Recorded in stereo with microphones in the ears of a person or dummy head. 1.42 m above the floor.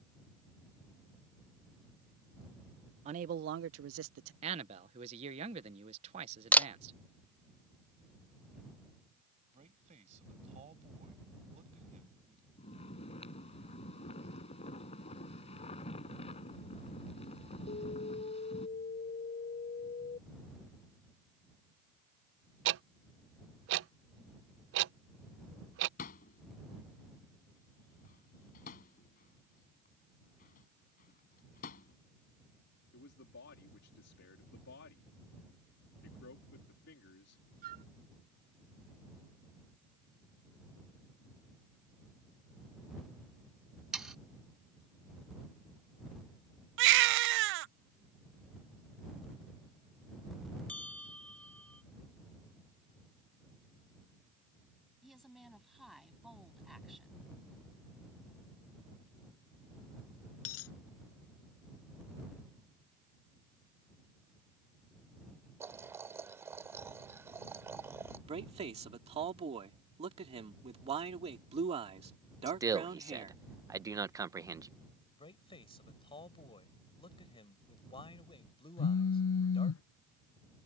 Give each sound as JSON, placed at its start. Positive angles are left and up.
{"t": 3.0, "sound": "a man speaking", "side_deg": -40}
{"t": 4.4, "sound": "a man speaking", "side_deg": -35}
{"t": 6.5, "sound": "a camera shutter", "side_deg": 10}
{"t": 9.5, "sound": "a man speaking", "side_deg": -40}
{"t": 12.6, "sound": "snoring", "side_deg": 35}
{"t": 17.7, "sound": "an alarm", "side_deg": 35}
{"t": 22.6, "sound": "ticking", "side_deg": -70}
{"t": 26.0, "sound": "a thud", "side_deg": 45}
{"t": 32.9, "sound": "a man speaking", "side_deg": 65}
{"t": 37.6, "sound": "a flute", "side_deg": -50}
{"t": 43.9, "sound": "sawing", "side_deg": 0}
{"t": 46.8, "sound": "a baby crying", "side_deg": -65}
{"t": 50.7, "sound": "a bell", "side_deg": 5}
{"t": 55.0, "sound": "a woman speaking", "side_deg": -5}
{"t": 60.5, "sound": "a dropped coin", "side_deg": 75}
{"t": 65.6, "sound": "boiling", "side_deg": -15}
{"t": 68.3, "sound": "a man speaking", "side_deg": -35}
{"t": 72.5, "sound": "a man speaking", "side_deg": -20}
{"t": 75.2, "sound": "a man speaking", "side_deg": 30}
{"t": 78.8, "sound": "a phone buzzing", "side_deg": 80}